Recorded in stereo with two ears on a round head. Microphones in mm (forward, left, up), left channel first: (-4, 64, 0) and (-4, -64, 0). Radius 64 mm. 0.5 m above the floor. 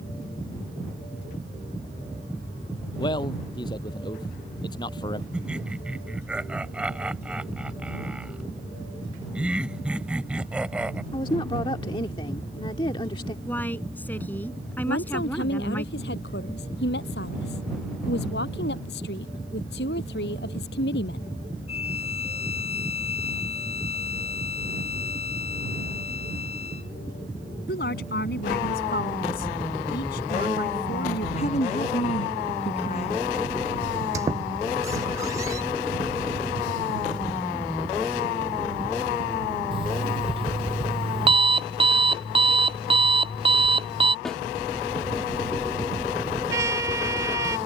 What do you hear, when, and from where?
3.0 s a man speaking: 30° left (ahead or behind)
5.3 s laughter: 10° right (ahead or behind)
11.1 s a woman speaking: 35° left (ahead or behind)
13.4 s a woman speaking: 15° left (ahead or behind)
14.9 s a woman speaking: 85° left
21.7 s a violin: 45° left (ahead or behind)
27.7 s a woman speaking: 80° left
31.4 s a woman speaking: 50° left (ahead or behind)
34.1 s a squeak: 20° right (ahead or behind)
39.7 s an alarm clock: 35° right (ahead or behind)
44.2 s a snare drum: 5° left (ahead or behind)
46.5 s a trumpet: 20° right (ahead or behind)